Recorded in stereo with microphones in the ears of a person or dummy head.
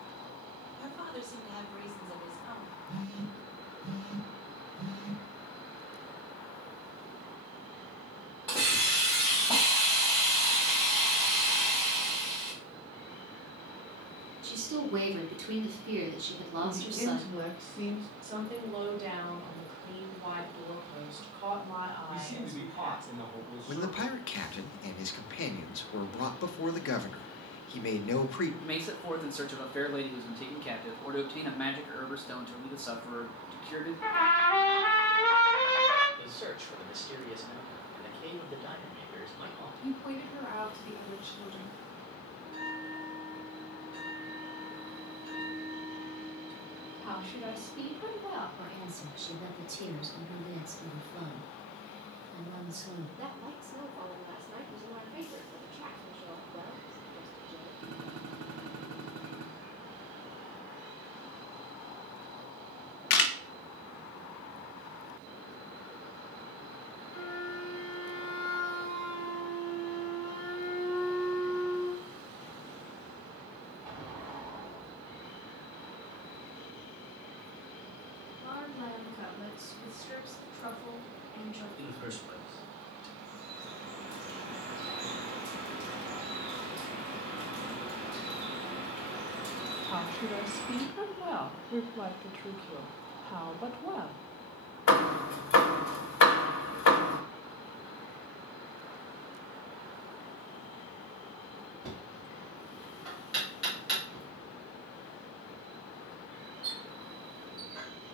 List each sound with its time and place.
0.8 s a woman speaking: centre (ahead or behind), 2 m
2.9 s a phone buzzing: centre (ahead or behind), 1.9 m
8.5 s a hiss: centre (ahead or behind), 1.6 m
14.4 s a woman speaking: 65° right (ahead or behind), 0.8 m
16.6 s a woman speaking: 20° left (ahead or behind), 2 m
18.2 s a woman speaking: 35° right (ahead or behind), 2 m
22.1 s a man speaking: 10° right (ahead or behind), 2 m
23.7 s a man speaking: 65° left (ahead or behind), 0.6 m
28.6 s a man speaking: 5° left (ahead or behind), 0.7 m
34.0 s a trumpet: 10° left (ahead or behind), 0.5 m
36.2 s a man speaking: 5° right (ahead or behind), 2.5 m
39.8 s a woman speaking: 40° left (ahead or behind), 1.0 m
42.5 s a bell: 25° right (ahead or behind), 0.7 m
47.0 s a woman speaking: centre (ahead or behind), 2.5 m
48.6 s a woman speaking: 15° right (ahead or behind), 2.5 m
53.2 s a woman speaking: 25° right (ahead or behind), 1.9 m
57.8 s a gunshot: 85° right, 0.6 m
63.1 s a camera shutter: 55° left (ahead or behind), 0.6 m
67.1 s a flute: 40° left (ahead or behind), 1.3 m
73.8 s an explosion: 5° right (ahead or behind), 2.5 m
78.4 s a woman speaking: 25° left (ahead or behind), 2.5 m
81.8 s a man speaking: 75° right (ahead or behind), 1.9 m
83.2 s dripping: 55° right (ahead or behind), 1.9 m
89.9 s a woman speaking: 5° right (ahead or behind), 0.7 m
94.9 s hammering: 60° left (ahead or behind), 0.7 m
101.8 s knocking: 5° right (ahead or behind), 2 m